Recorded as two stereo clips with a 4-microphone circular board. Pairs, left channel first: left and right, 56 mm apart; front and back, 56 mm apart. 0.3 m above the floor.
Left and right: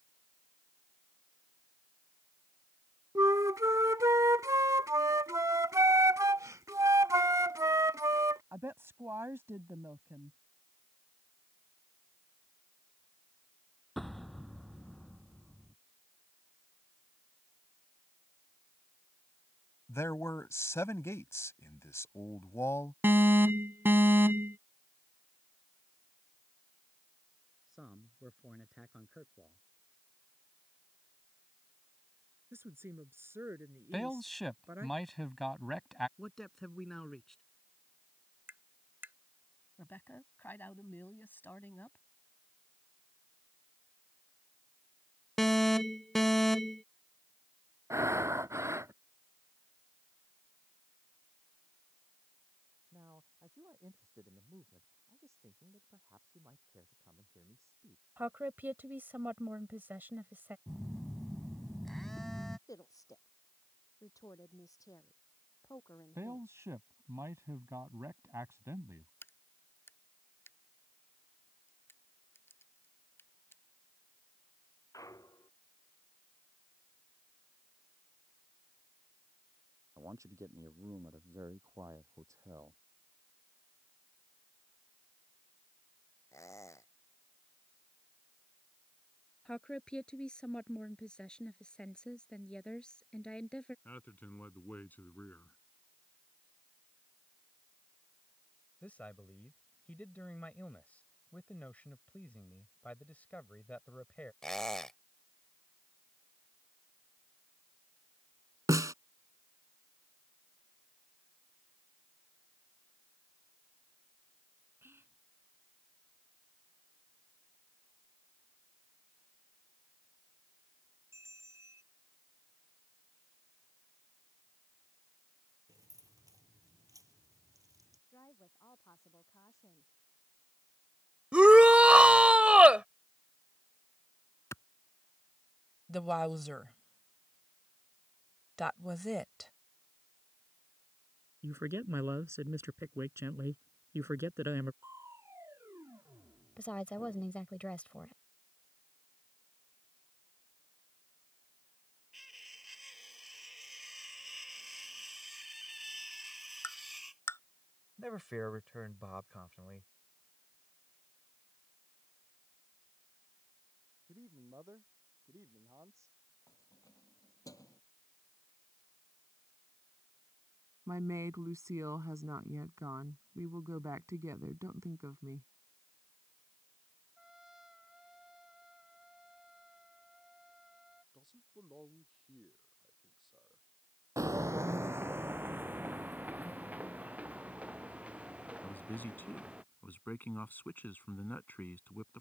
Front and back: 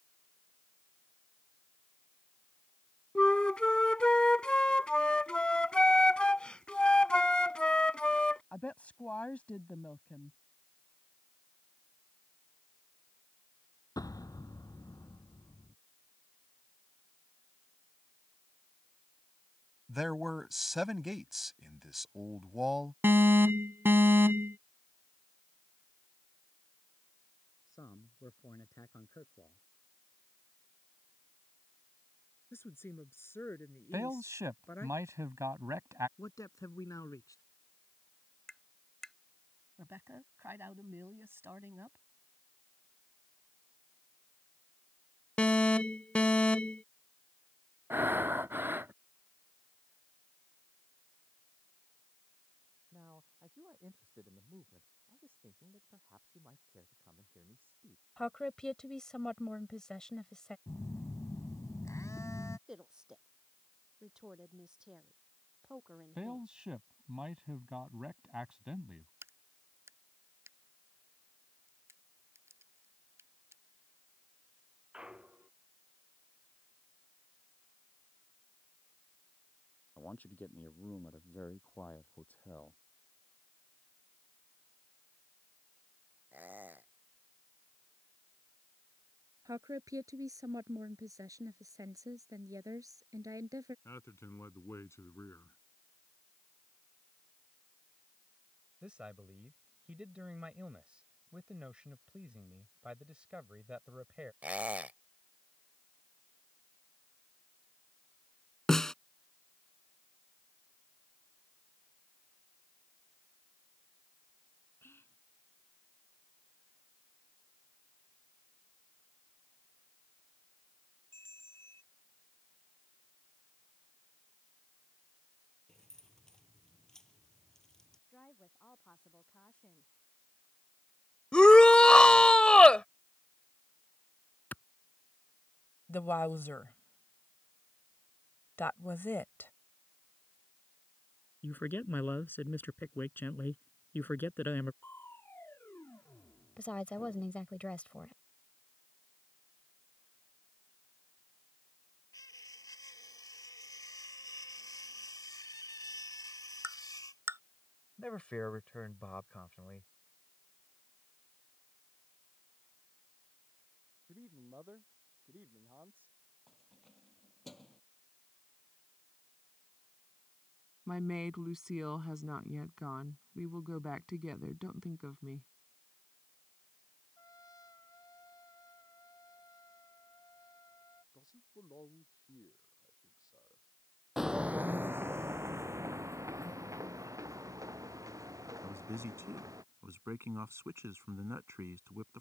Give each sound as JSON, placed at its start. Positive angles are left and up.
{"t": 3.1, "sound": "a flute", "azimuth_deg": -75}
{"t": 8.5, "sound": "a woman speaking", "azimuth_deg": -65}
{"t": 14.0, "sound": "an explosion", "azimuth_deg": 0}
{"t": 19.9, "sound": "a man speaking", "azimuth_deg": 95}
{"t": 23.0, "sound": "an alarm", "azimuth_deg": -135}
{"t": 27.7, "sound": "a man speaking", "azimuth_deg": -5}
{"t": 32.5, "sound": "a woman speaking", "azimuth_deg": -45}
{"t": 33.9, "sound": "a man speaking", "azimuth_deg": 175}
{"t": 36.2, "sound": "a man speaking", "azimuth_deg": 5}
{"t": 38.5, "sound": "tapping", "azimuth_deg": -75}
{"t": 39.8, "sound": "a woman speaking", "azimuth_deg": 140}
{"t": 45.4, "sound": "an alarm", "azimuth_deg": 15}
{"t": 47.9, "sound": "breathing", "azimuth_deg": -130}
{"t": 52.9, "sound": "a man speaking", "azimuth_deg": -125}
{"t": 58.2, "sound": "a woman speaking", "azimuth_deg": -75}
{"t": 60.7, "sound": "a phone buzzing", "azimuth_deg": 5}
{"t": 62.7, "sound": "a woman speaking", "azimuth_deg": 100}
{"t": 66.2, "sound": "a man speaking", "azimuth_deg": -110}
{"t": 69.2, "sound": "a crack", "azimuth_deg": 135}
{"t": 74.9, "sound": "a clunk", "azimuth_deg": 105}
{"t": 80.0, "sound": "a man speaking", "azimuth_deg": -65}
{"t": 86.3, "sound": "a squeak", "azimuth_deg": 120}
{"t": 89.5, "sound": "a woman speaking", "azimuth_deg": 165}
{"t": 93.8, "sound": "a man speaking", "azimuth_deg": 30}
{"t": 98.8, "sound": "a man speaking", "azimuth_deg": 125}
{"t": 104.4, "sound": "a squeak", "azimuth_deg": 160}
{"t": 108.7, "sound": "a snare drum", "azimuth_deg": -85}
{"t": 114.8, "sound": "whispering", "azimuth_deg": -45}
{"t": 121.1, "sound": "a bell", "azimuth_deg": -50}
{"t": 125.7, "sound": "keys jangling", "azimuth_deg": -80}
{"t": 128.1, "sound": "a woman speaking", "azimuth_deg": 70}
{"t": 131.3, "sound": "a shout", "azimuth_deg": -55}
{"t": 134.5, "sound": "a clap", "azimuth_deg": 55}
{"t": 135.9, "sound": "a woman speaking", "azimuth_deg": 0}
{"t": 141.4, "sound": "a man speaking", "azimuth_deg": -55}
{"t": 144.8, "sound": "crushing", "azimuth_deg": -55}
{"t": 146.6, "sound": "a woman speaking", "azimuth_deg": 45}
{"t": 152.1, "sound": "cutlery clinking", "azimuth_deg": -5}
{"t": 156.6, "sound": "tapping", "azimuth_deg": 130}
{"t": 158.0, "sound": "a man speaking", "azimuth_deg": -10}
{"t": 164.1, "sound": "a man speaking", "azimuth_deg": -125}
{"t": 166.5, "sound": "keys jangling", "azimuth_deg": 85}
{"t": 170.9, "sound": "a woman speaking", "azimuth_deg": -100}
{"t": 177.2, "sound": "a trumpet", "azimuth_deg": -5}
{"t": 181.1, "sound": "a man speaking", "azimuth_deg": 0}
{"t": 184.2, "sound": "footsteps", "azimuth_deg": -95}
{"t": 188.6, "sound": "a man speaking", "azimuth_deg": 145}